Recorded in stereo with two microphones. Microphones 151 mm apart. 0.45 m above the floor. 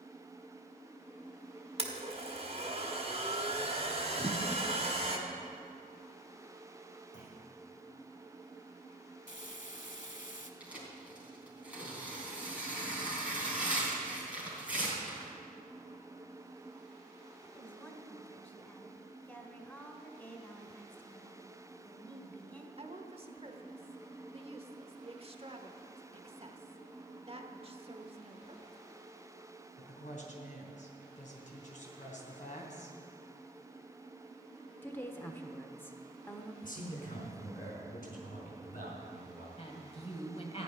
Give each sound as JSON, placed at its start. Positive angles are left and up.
{"t": 1.8, "sound": "a blender", "side_deg": -40, "distance_m": 1.5}
{"t": 4.2, "sound": "a thud", "side_deg": -50, "distance_m": 3.0}
{"t": 7.1, "sound": "a clunk", "side_deg": 60, "distance_m": 6.0}
{"t": 9.3, "sound": "frying", "side_deg": 60, "distance_m": 0.9}
{"t": 10.6, "sound": "tearing paper", "side_deg": -10, "distance_m": 3.5}
{"t": 17.4, "sound": "a woman speaking", "side_deg": 10, "distance_m": 1.5}
{"t": 22.8, "sound": "a woman speaking", "side_deg": -40, "distance_m": 1.0}
{"t": 29.8, "sound": "a woman speaking", "side_deg": 55, "distance_m": 3.0}
{"t": 34.8, "sound": "a woman speaking", "side_deg": 15, "distance_m": 1.1}
{"t": 36.6, "sound": "a man speaking", "side_deg": 60, "distance_m": 4.0}
{"t": 39.6, "sound": "a woman speaking", "side_deg": 40, "distance_m": 2.5}